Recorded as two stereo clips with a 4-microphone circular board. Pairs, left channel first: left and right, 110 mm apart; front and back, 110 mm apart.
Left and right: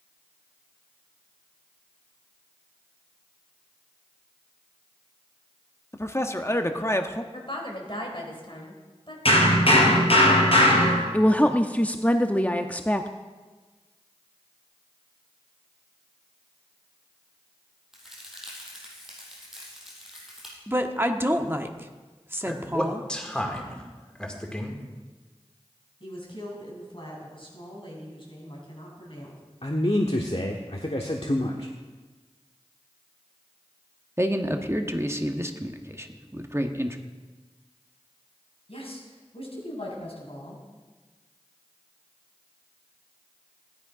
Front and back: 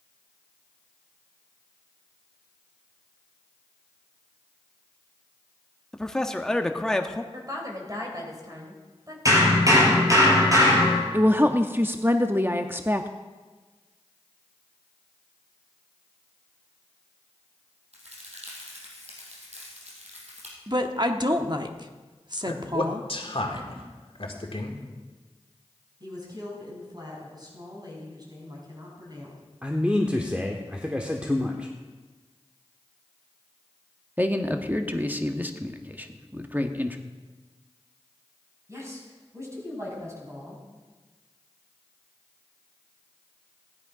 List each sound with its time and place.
5.9 s a man speaking: 80° left, 0.8 m
7.3 s a woman speaking: 125° left, 3 m
9.2 s hammering: 120° left, 4 m
11.1 s a woman speaking: 145° left, 0.6 m
17.9 s a crack: 175° right, 4 m
20.7 s a woman speaking: 155° right, 1.1 m
22.5 s a man speaking: 10° left, 2 m
26.0 s a woman speaking: 130° left, 4.5 m
29.6 s a man speaking: 105° left, 1.1 m
34.2 s a man speaking: 125° right, 1.0 m
38.7 s a man speaking: 120° left, 4.5 m